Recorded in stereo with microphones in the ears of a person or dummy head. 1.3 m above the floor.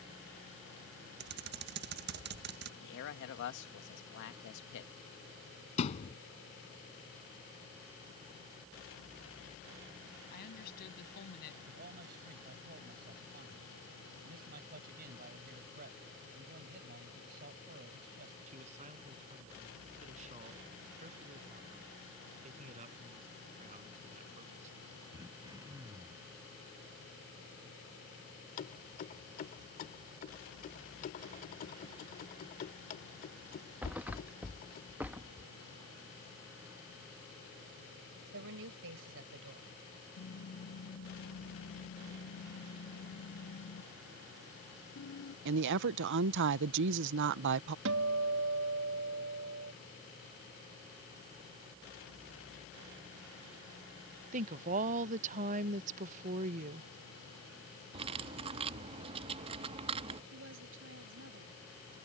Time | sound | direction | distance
1.2 | typing on a keyboard | 55° right (ahead or behind) | ?
2.8 | a man speaking | 65° left (ahead or behind) | ?
5.8 | a thud | 35° left (ahead or behind) | ?
10.3 | a woman speaking | 55° left (ahead or behind) | ?
11.7 | a man speaking | 50° right (ahead or behind) | ?
18.5 | a man speaking | 40° right (ahead or behind) | ?
25.1 | throat clearing | 20° right (ahead or behind) | ?
28.6 | keys jangling | 45° left (ahead or behind) | ?
33.8 | a thud | 5° right (ahead or behind) | ?
38.3 | a woman speaking | 70° right (ahead or behind) | ?
40.2 | typing on a keyboard | 70° left (ahead or behind) | ?
45.5 | a woman speaking | 65° right (ahead or behind) | ?
47.9 | a guitar | 75° right (ahead or behind) | ?
54.3 | a woman speaking | 40° right (ahead or behind) | ?
57.9 | cutlery clinking | 30° right (ahead or behind) | ?
60.3 | a woman speaking | 75° right (ahead or behind) | ?